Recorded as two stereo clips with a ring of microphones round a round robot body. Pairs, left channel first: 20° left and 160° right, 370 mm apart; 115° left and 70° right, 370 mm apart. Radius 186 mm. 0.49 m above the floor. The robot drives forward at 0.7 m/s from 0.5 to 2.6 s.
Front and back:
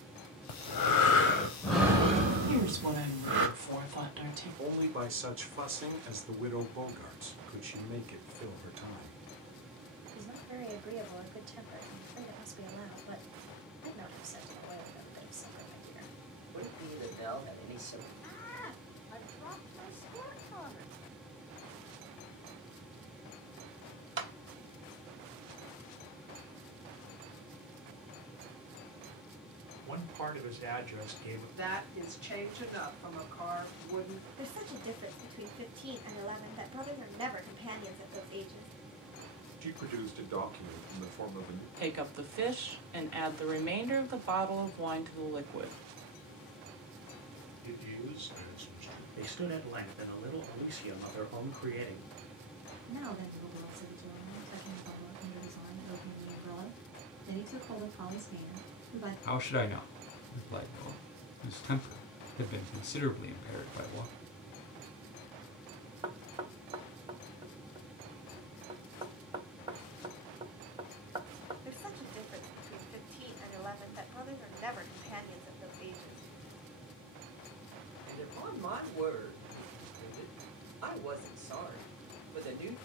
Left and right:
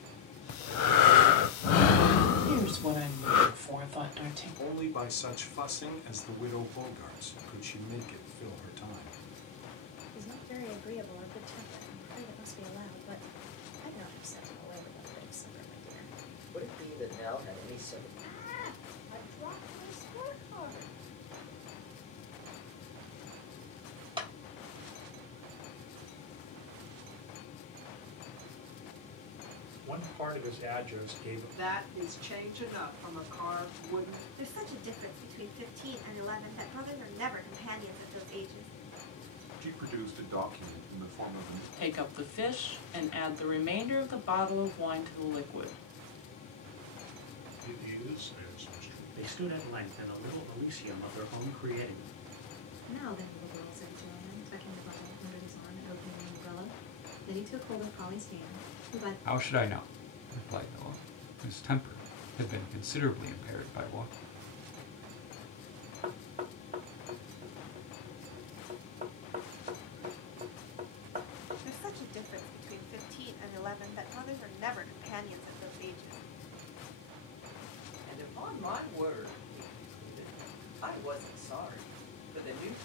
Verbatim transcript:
Here's what I'm looking for, Von Darting. Only by such fussing as the widow Bogarts could she make it fill her time. He's not very agreeable or good-tempered. I'm afraid it must be allowed, but I'd not have sent him away without a bit of supper, my dear. Would it be that Nell had any silver? Ah! I dropped my sport on her. One part of his address gave it. That is change enough from a carved wooden. There's such a difference between fifteen and eleven that brothers are never companions at those ages. She produced a document in the form of an... Take up the fish and add the remainder of the bottle of wine to the liquid. It is as they stood at length in a little Elysium of their own creating. Now then, little girl, said the gentleman, tucking the bottle under his arm and opening the umbrella. Then he took hold of Polly's hand. How should I know? Replied Noah, whose temper had been considerably impaired by walking. There's such a difference between fifteen and eleven that brothers are never companions at those ages. And upon my word, I wasn't sorry for the new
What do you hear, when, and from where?
0.5 s breathing: 50° left, 0.9 m; by 3.5 s 140° left, 1.1 m
2.5 s a woman speaking: 140° right, 2.0 m
4.6 s a man speaking: 165° left, 1.3 m
10.2 s a woman speaking: straight behind, 1.7 m
16.5 s a man speaking: 165° right, 2.5 m
18.2 s a woman speaking: 95° left, 0.8 m
24.2 s a clap: 135° right, 0.7 m
29.9 s a man speaking: 140° right, 1.7 m
31.6 s a woman speaking: 105° right, 1.9 m
34.4 s a woman speaking: 85° right, 0.9 m
39.6 s a man speaking: 115° right, 1.2 m
41.8 s a woman speaking: 165° left, 1.3 m
47.6 s a man speaking: 175° right, 3 m
49.2 s a man speaking: 110° right, 1.2 m
52.9 s a woman speaking: 125° left, 1.4 m
59.2 s a man speaking: 60° left, 0.8 m
66.0 s knocking: 100° right, 0.6 m
71.7 s a woman speaking: 120° left, 0.9 m
78.1 s a woman speaking: 130° right, 2 m